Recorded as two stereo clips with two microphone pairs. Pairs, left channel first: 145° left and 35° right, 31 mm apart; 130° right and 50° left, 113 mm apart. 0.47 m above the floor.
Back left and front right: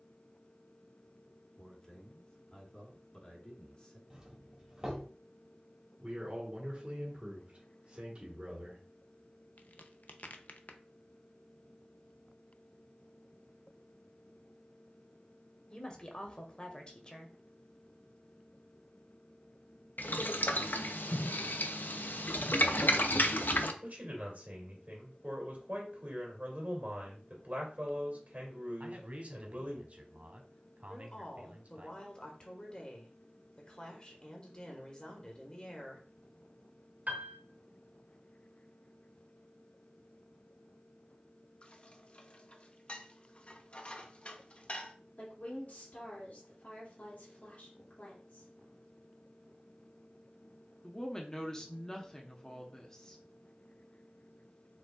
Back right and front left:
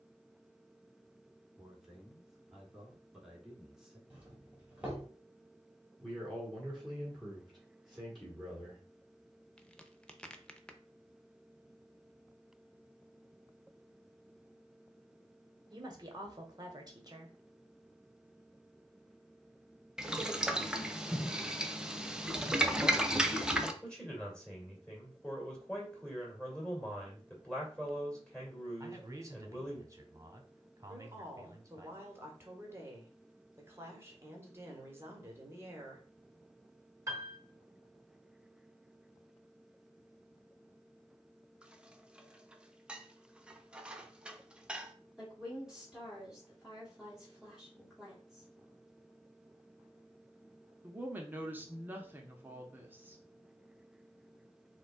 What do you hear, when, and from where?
1.6 s a man speaking: 135° left, 1.5 m
4.1 s a doorbell: 5° right, 1.6 m
6.0 s a man speaking: 40° right, 1.5 m
9.6 s a crack: 155° left, 0.6 m
15.7 s a woman speaking: 95° left, 1.2 m
20.0 s boiling: 140° left, 0.6 m
23.8 s a man speaking: 50° right, 2.5 m
28.8 s a man speaking: 5° right, 1.2 m
30.9 s a woman speaking: 105° left, 1.4 m
37.1 s a piano: 10° right, 0.9 m
41.6 s dishes clattering: 130° left, 0.6 m
45.2 s a woman speaking: 135° left, 2.5 m
50.8 s a woman speaking: 105° left, 0.8 m